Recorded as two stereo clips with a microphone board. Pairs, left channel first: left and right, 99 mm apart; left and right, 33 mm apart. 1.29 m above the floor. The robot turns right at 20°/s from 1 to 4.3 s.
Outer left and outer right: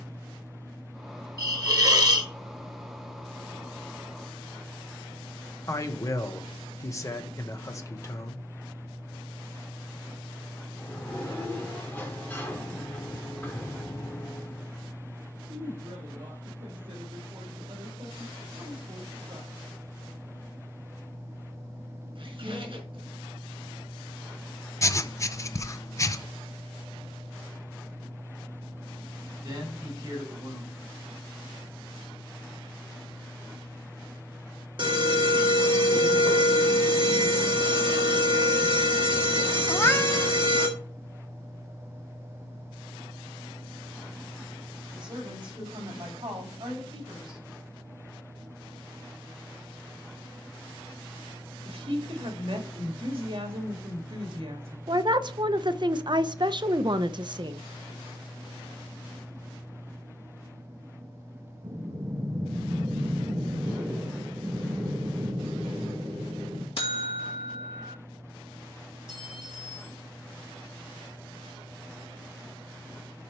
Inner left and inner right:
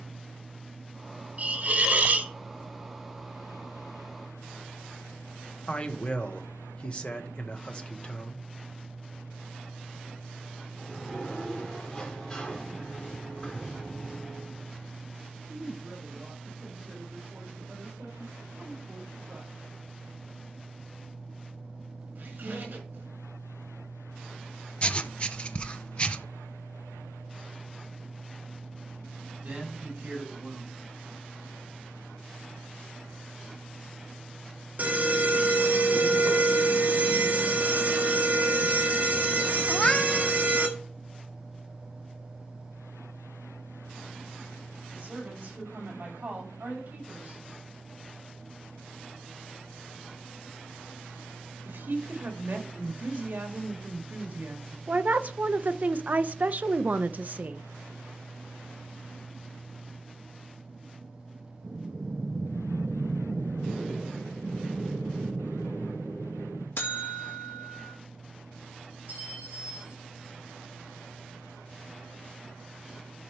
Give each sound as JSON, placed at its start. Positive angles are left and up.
{"t": 1.4, "sound": "a hiss", "side_deg": -40, "distance_m": 1.2}
{"t": 5.7, "sound": "a man speaking", "side_deg": 30, "distance_m": 1.2}
{"t": 10.8, "sound": "a sliding door", "side_deg": 20, "distance_m": 2.5}
{"t": 15.5, "sound": "a woman speaking", "side_deg": -65, "distance_m": 5.5}
{"t": 22.1, "sound": "a squeak", "side_deg": -60, "distance_m": 4.5}
{"t": 24.8, "sound": "writing", "side_deg": 30, "distance_m": 0.6}
{"t": 29.4, "sound": "a man speaking", "side_deg": -40, "distance_m": 6.5}
{"t": 34.8, "sound": "an alarm", "side_deg": -55, "distance_m": 1.7}
{"t": 39.7, "sound": "a cat meowing", "side_deg": 30, "distance_m": 0.9}
{"t": 44.9, "sound": "a woman speaking", "side_deg": -50, "distance_m": 7.0}
{"t": 51.6, "sound": "a woman speaking", "side_deg": -65, "distance_m": 2.0}
{"t": 54.9, "sound": "a woman speaking", "side_deg": -50, "distance_m": 0.7}
{"t": 61.6, "sound": "breathing", "side_deg": -45, "distance_m": 1.0}
{"t": 66.8, "sound": "a buzzer", "side_deg": 75, "distance_m": 1.7}
{"t": 69.1, "sound": "a clink", "side_deg": -50, "distance_m": 6.5}